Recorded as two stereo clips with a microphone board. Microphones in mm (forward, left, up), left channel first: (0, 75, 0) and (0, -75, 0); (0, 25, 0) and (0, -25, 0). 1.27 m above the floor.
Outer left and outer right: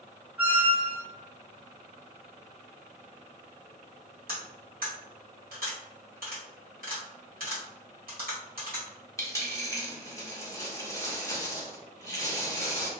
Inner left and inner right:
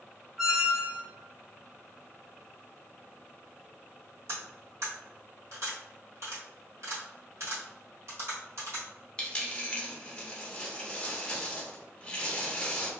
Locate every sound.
0.4 s a squeak: 10° right (ahead or behind), 0.8 m
4.3 s cutlery clinking: 70° right (ahead or behind), 1.8 m
9.2 s a dropped coin: 20° left (ahead or behind), 0.9 m